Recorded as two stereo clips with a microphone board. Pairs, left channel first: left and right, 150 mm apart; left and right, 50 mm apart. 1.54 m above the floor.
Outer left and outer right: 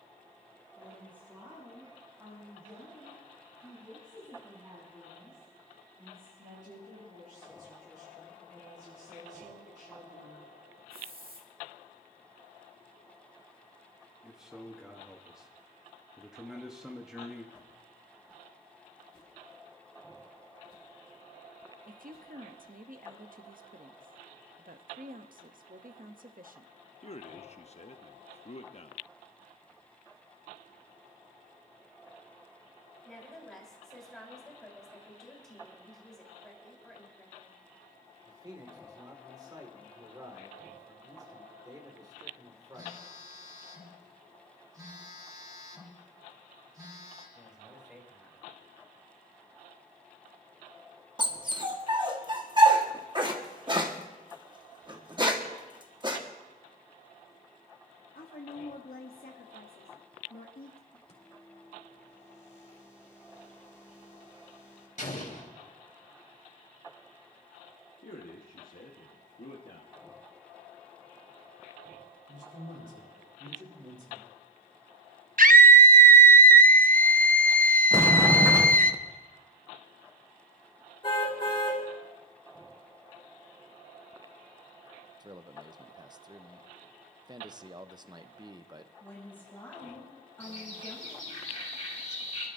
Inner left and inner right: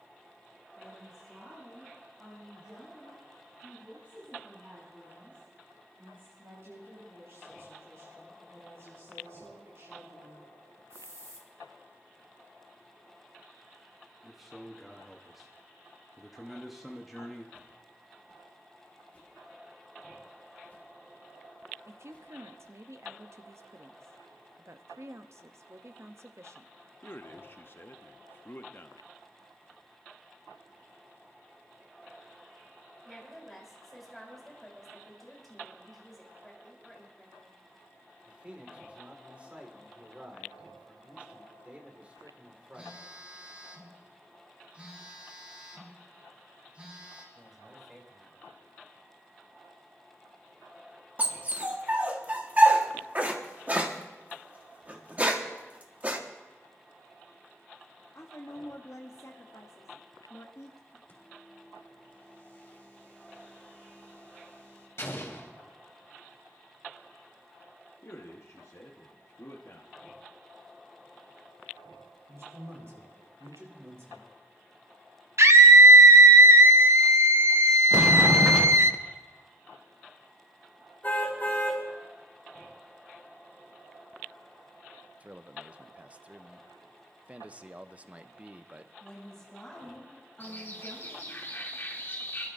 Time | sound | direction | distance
0.8 | a woman speaking | 10° right (ahead or behind) | 6.5 m
6.4 | a woman speaking | 55° right (ahead or behind) | 7 m
10.9 | a hiss | 80° right | 2 m
14.2 | a man speaking | 5° right (ahead or behind) | 0.9 m
17.5 | a whoosh | 30° left (ahead or behind) | 2.0 m
21.9 | a woman speaking | 65° right (ahead or behind) | 0.7 m
27.0 | a man speaking | 45° left (ahead or behind) | 0.8 m
33.0 | a woman speaking | centre (ahead or behind) | 3.5 m
38.3 | a man speaking | 25° right (ahead or behind) | 1.9 m
42.7 | a phone buzzing | 25° right (ahead or behind) | 4 m
47.4 | a man speaking | 5° right (ahead or behind) | 4 m
51.2 | a dog barking | 30° right (ahead or behind) | 1.1 m
58.1 | a woman speaking | 75° left (ahead or behind) | 0.9 m
61.1 | a microwave | 45° left (ahead or behind) | 3.5 m
65.0 | an explosion | 55° left (ahead or behind) | 2 m
68.0 | a man speaking | 70° left (ahead or behind) | 1.2 m
72.3 | a man speaking | 65° right (ahead or behind) | 3.5 m
75.4 | a scream | 65° right (ahead or behind) | 0.8 m
77.9 | a sliding door | 20° right (ahead or behind) | 0.5 m
81.0 | a car horn | 35° left (ahead or behind) | 4 m
85.2 | a man speaking | 30° right (ahead or behind) | 0.6 m
89.0 | a woman speaking | 10° left (ahead or behind) | 7 m
90.4 | a bird | 50° left (ahead or behind) | 2.5 m